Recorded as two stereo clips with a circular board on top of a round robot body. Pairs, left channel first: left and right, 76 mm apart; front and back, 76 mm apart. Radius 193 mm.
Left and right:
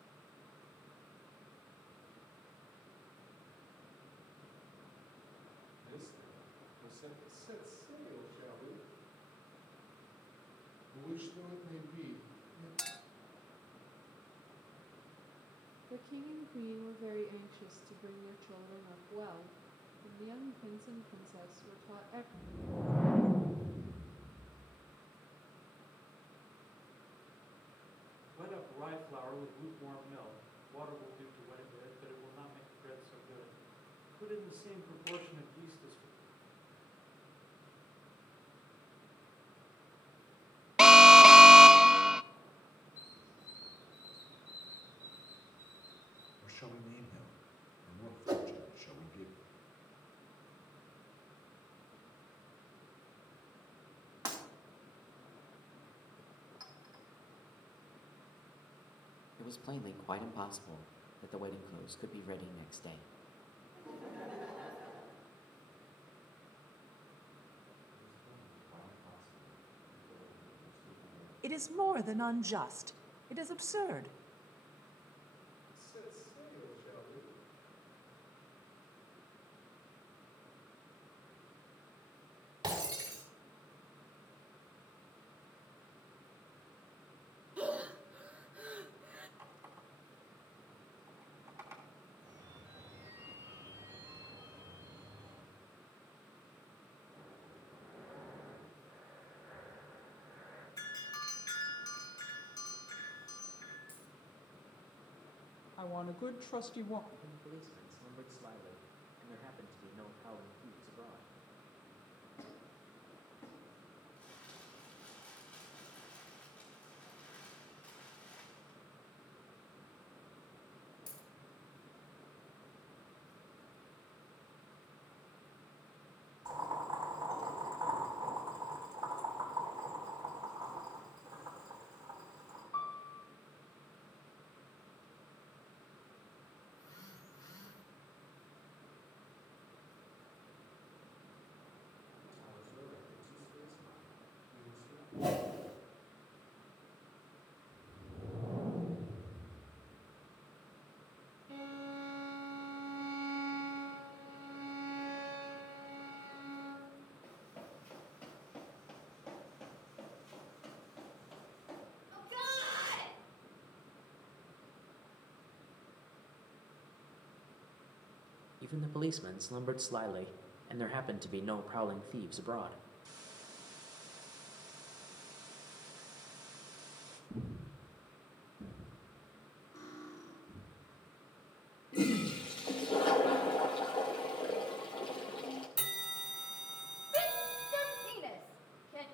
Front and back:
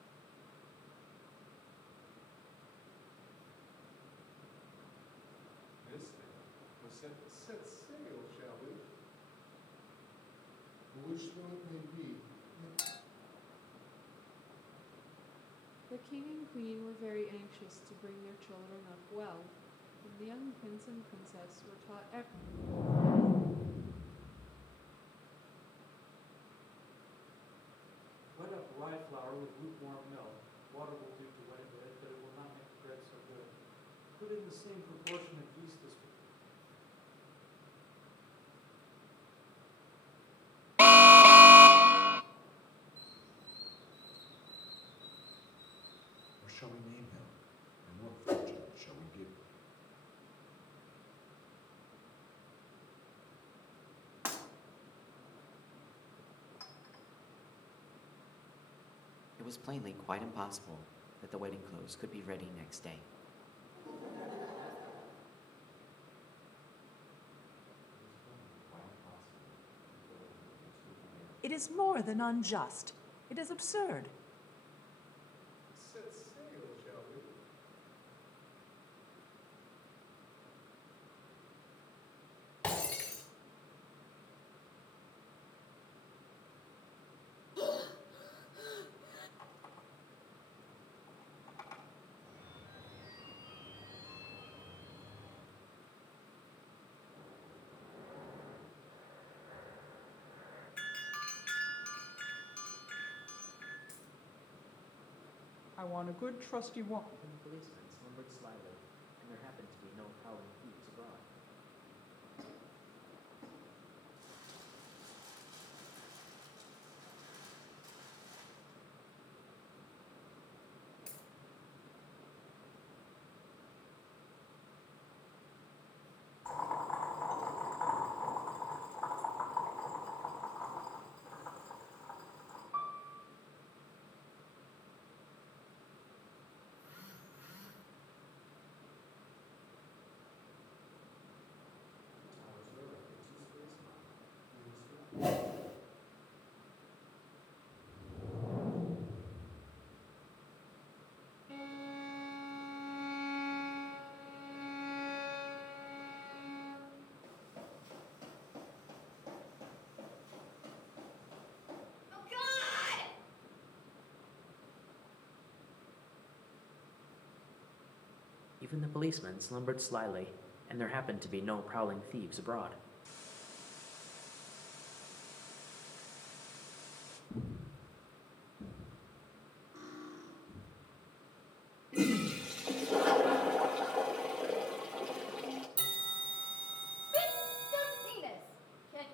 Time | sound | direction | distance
5.8 | a man speaking | 70° right | 5 m
7.3 | a man speaking | 100° right | 7 m
10.9 | a man speaking | 155° right | 6 m
12.8 | a clink | 10° left | 0.8 m
15.9 | a woman speaking | 95° right | 0.9 m
22.3 | a whoosh | 5° left | 0.7 m
28.4 | a man speaking | 160° right | 3.5 m
35.1 | a finger snap | 45° left | 2 m
40.8 | an alarm | 160° right | 0.7 m
43.0 | a squeak | 130° left | 3.5 m
46.4 | a man speaking | 40° left | 2 m
48.3 | a whoosh | 60° right | 1.5 m
54.2 | breaking glass | 120° right | 2.5 m
56.6 | a clink | 60° right | 1.5 m
59.4 | a man speaking | 90° left | 1.0 m
63.7 | laughter | 165° right | 5.5 m
67.9 | a man speaking | 55° right | 3.5 m
71.4 | a woman speaking | 50° right | 0.7 m
75.8 | a man speaking | 85° left | 5 m
82.6 | breaking glass | 75° right | 5.5 m
87.6 | breathing | 20° right | 0.7 m
89.4 | a running tap | 40° right | 2.5 m
92.2 | a phone ringing | 130° right | 4.5 m
97.1 | breathing | 175° right | 7 m
100.8 | a doorbell | 75° left | 2.5 m
103.9 | a dropped coin | 100° left | 1.9 m
105.8 | a woman speaking | 70° left | 0.5 m
107.1 | a man speaking | 140° right | 1.1 m
112.4 | a squeak | 140° left | 5.5 m
114.2 | crumpling | 160° left | 4.5 m
121.1 | a dropped coin | 80° left | 5 m
126.5 | boiling | 75° right | 4.5 m
132.7 | a piano | 130° left | 6 m
136.7 | a phone buzzing | 120° left | 4.5 m
142.2 | a man speaking | 140° right | 7.5 m
145.1 | a whoosh | 105° right | 0.6 m
147.7 | a whoosh | 80° right | 7 m
151.5 | a violin | 110° right | 3 m
157.2 | running footsteps | 145° left | 3 m
162.1 | a shout | 80° right | 6 m
168.6 | a man speaking | 110° right | 0.7 m
173.1 | a hiss | 55° right | 1.4 m
177.3 | breathing | 55° right | 1.6 m
179.7 | cutlery clinking | 135° left | 5.5 m
181.9 | a toilet flushing | 105° left | 0.7 m
185.8 | a bell | 175° right | 0.8 m
187.1 | a shout | 40° left | 1.0 m